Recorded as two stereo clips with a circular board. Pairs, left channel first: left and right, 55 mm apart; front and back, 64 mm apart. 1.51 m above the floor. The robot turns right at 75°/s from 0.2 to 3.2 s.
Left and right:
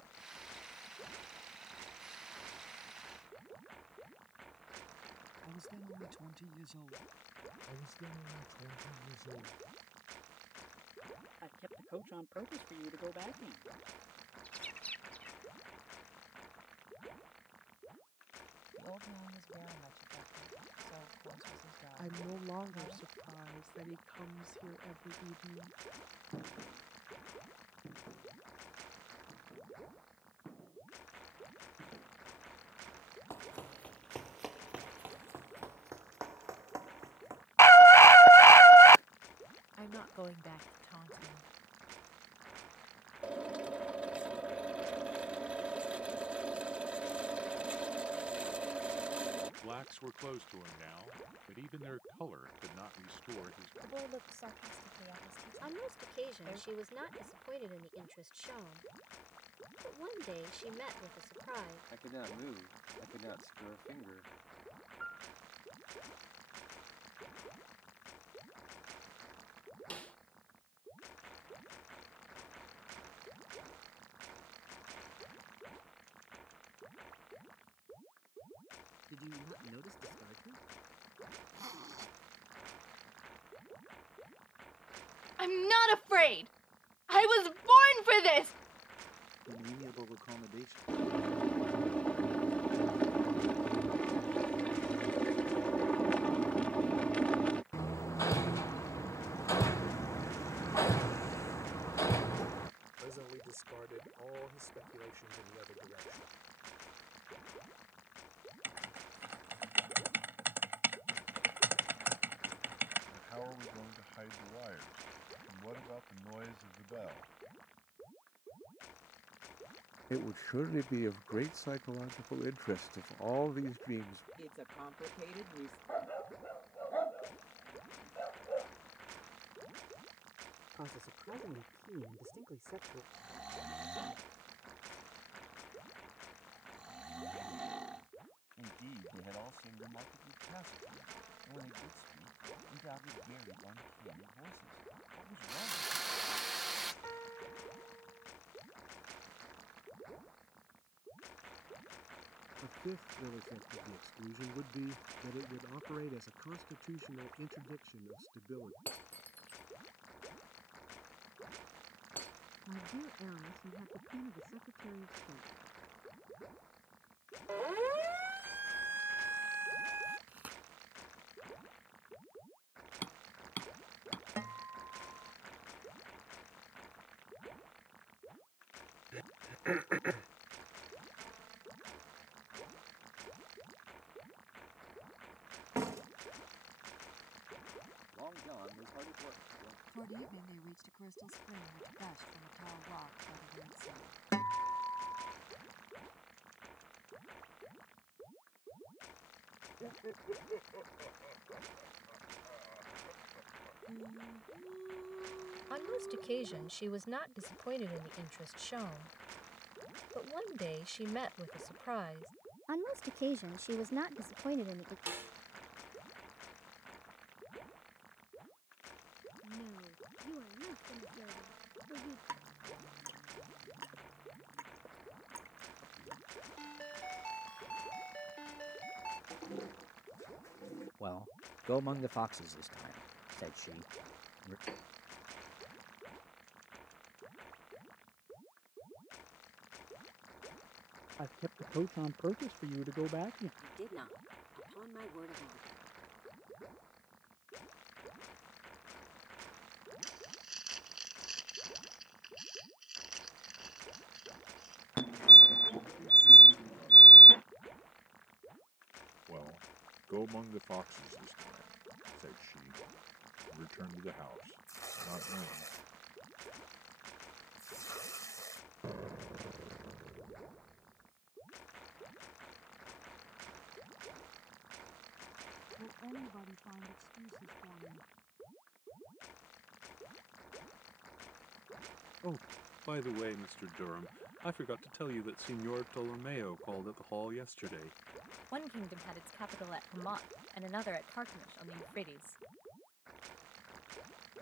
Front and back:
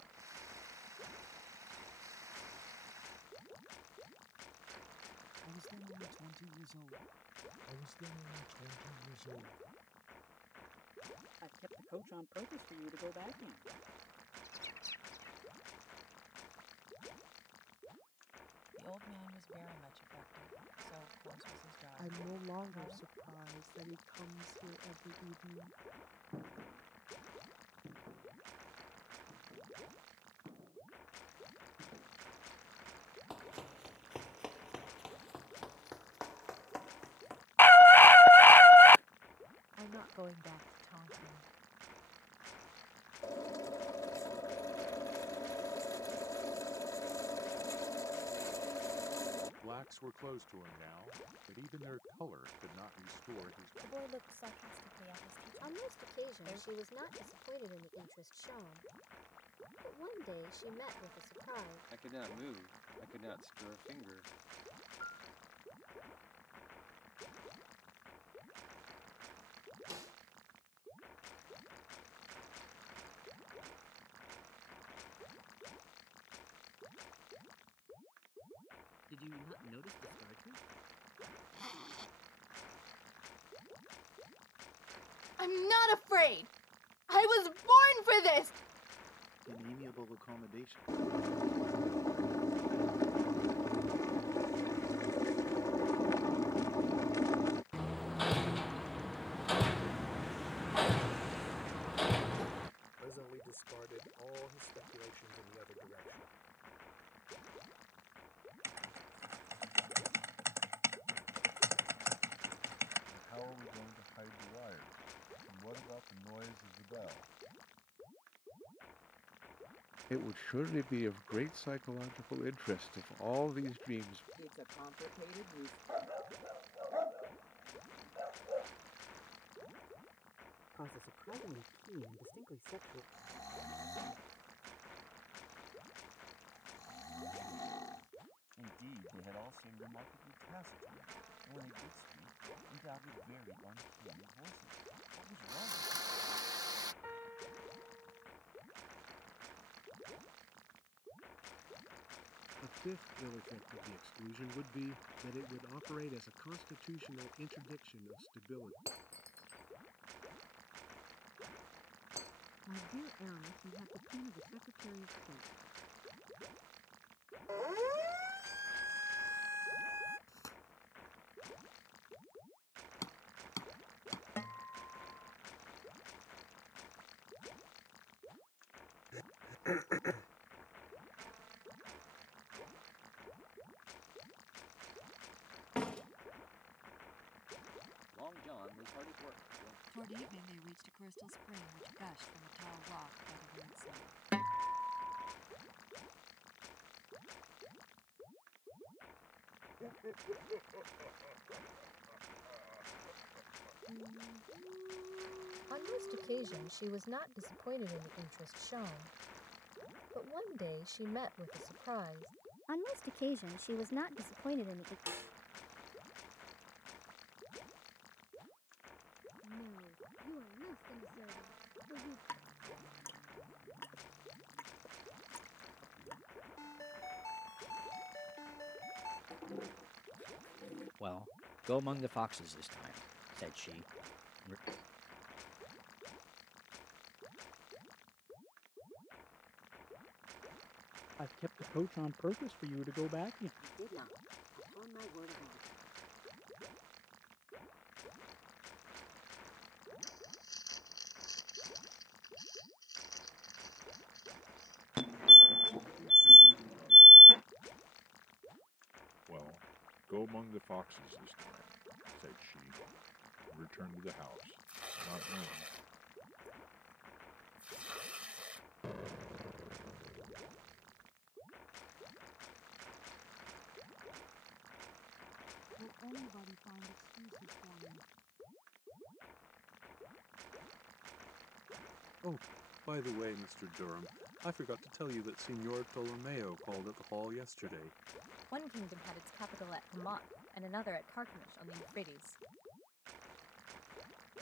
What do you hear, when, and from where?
5.4 s a man speaking: 170° right
7.7 s a man speaking: 100° left
11.4 s a man speaking: 140° right
14.4 s a bird: 30° left
18.8 s a woman speaking: 90° left
22.0 s a woman speaking: 160° right
26.3 s footsteps: 145° left; by 32.1 s 170° left
33.3 s running footsteps: 100° left; by 37.4 s 95° right
37.6 s a scream: 55° left
39.8 s a woman speaking: 145° left
43.2 s a drill: 20° right
49.6 s a man speaking: 160° right
53.8 s a woman speaking: 125° right
55.6 s a woman speaking: 10° right
61.9 s a man speaking: 100° left
65.0 s a piano: 10° left
69.9 s a snare drum: 155° left
79.1 s a man speaking: 65° right
81.5 s a zipper: 80° right
85.4 s a shout: 20° left
89.5 s a man speaking: 65° right
90.9 s boiling: 25° left
97.7 s hammering: 90° left
103.0 s a man speaking: 55° right
108.6 s writing: 140° right
113.1 s a man speaking: 5° right
120.1 s a man speaking: 75° left
124.4 s a woman speaking: 10° left
125.9 s a dog barking: 145° left
130.8 s a man speaking: 55° right
133.1 s snoring: 15° right
138.6 s a man speaking: 135° left
145.5 s sawing: 175° right
147.0 s a piano: 125° left
152.6 s a man speaking: 75° right
158.9 s breaking glass: 145° left
162.7 s a woman speaking: 70° right
167.5 s a siren: 145° right; by 170.2 s 135° right
170.3 s tearing paper: 30° right
173.0 s hammering: 35° left
174.4 s a guitar: 50° right
179.1 s throat clearing: 25° right
185.8 s a door slam: 70° right
188.1 s a man speaking: 75° right
189.9 s a woman speaking: 90° left
194.3 s a guitar: 115° left
199.8 s laughter: 130° left
203.9 s singing: 170° left
205.7 s a woman speaking: straight behind
212.7 s a woman speaking: 50° right
215.1 s a snare drum: 135° right
219.4 s a woman speaking: 30° left
222.3 s dripping: 50° right
226.6 s a ringtone: 25° left
229.3 s a toilet flushing: 60° left
231.0 s a man speaking: 95° left
234.7 s a piano: 25° left
241.2 s a man speaking: 85° right
243.6 s a woman speaking: straight ahead
250.0 s crumpling: 5° right
255.0 s a fire alarm: 120° left
259.3 s a man speaking: 120° right
264.7 s tearing paper: 110° left
268.8 s an explosion: 90° right
275.8 s a woman speaking: straight ahead
282.2 s a man speaking: 145° left
288.5 s a woman speaking: 40° left